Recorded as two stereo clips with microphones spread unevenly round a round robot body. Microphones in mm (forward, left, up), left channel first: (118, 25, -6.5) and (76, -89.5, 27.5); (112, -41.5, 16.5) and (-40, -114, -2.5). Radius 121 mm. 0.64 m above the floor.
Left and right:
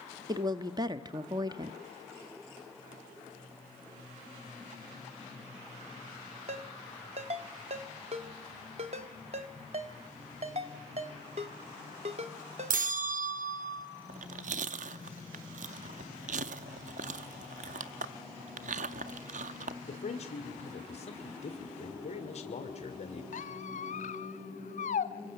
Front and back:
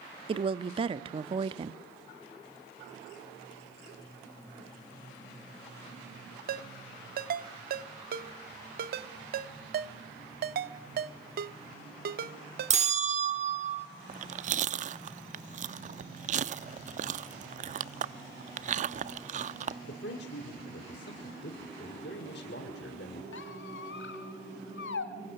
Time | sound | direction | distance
0.3 | a woman speaking | 175° right | 0.6 m
6.5 | a ringtone | 170° right | 0.8 m
12.7 | a bell | 115° right | 1.7 m
14.1 | chewing | 135° right | 0.7 m
19.8 | a man speaking | 65° left | 1.9 m
23.3 | a squeak | 50° left | 1.5 m